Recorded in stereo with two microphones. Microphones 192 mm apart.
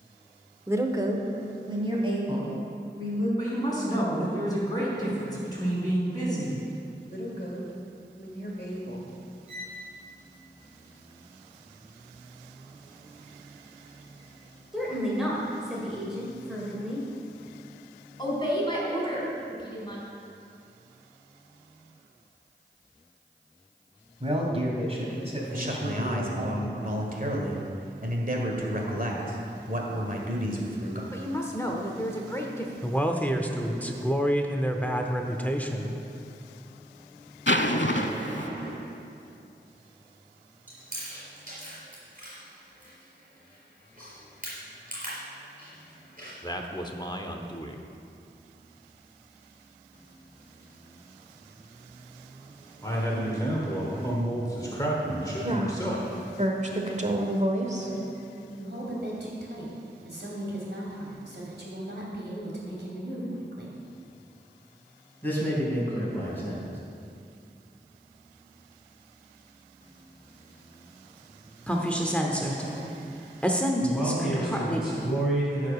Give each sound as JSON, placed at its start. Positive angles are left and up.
{"t": 0.7, "sound": "a woman speaking", "side_deg": -15, "distance_m": 0.9}
{"t": 3.4, "sound": "a woman speaking", "side_deg": 20, "distance_m": 4.0}
{"t": 7.1, "sound": "a woman speaking", "side_deg": 50, "distance_m": 1.6}
{"t": 9.5, "sound": "a violin", "side_deg": 10, "distance_m": 4.0}
{"t": 14.7, "sound": "a woman speaking", "side_deg": 0, "distance_m": 2.0}
{"t": 18.2, "sound": "a woman speaking", "side_deg": 25, "distance_m": 3.0}
{"t": 24.2, "sound": "a man speaking", "side_deg": -30, "distance_m": 2.0}
{"t": 25.5, "sound": "a man speaking", "side_deg": -50, "distance_m": 1.7}
{"t": 31.1, "sound": "a woman speaking", "side_deg": 15, "distance_m": 1.0}
{"t": 32.8, "sound": "a man speaking", "side_deg": 10, "distance_m": 0.7}
{"t": 37.5, "sound": "a zipper", "side_deg": 75, "distance_m": 0.7}
{"t": 40.7, "sound": "chewing", "side_deg": -45, "distance_m": 4.0}
{"t": 46.4, "sound": "a man speaking", "side_deg": 20, "distance_m": 0.8}
{"t": 52.8, "sound": "a man speaking", "side_deg": 20, "distance_m": 1.4}
{"t": 55.4, "sound": "a woman speaking", "side_deg": -40, "distance_m": 1.2}
{"t": 58.6, "sound": "a woman speaking", "side_deg": -65, "distance_m": 2.5}
{"t": 65.2, "sound": "a man speaking", "side_deg": 10, "distance_m": 3.5}
{"t": 71.7, "sound": "a woman speaking", "side_deg": 5, "distance_m": 0.9}
{"t": 73.8, "sound": "a man speaking", "side_deg": -5, "distance_m": 3.0}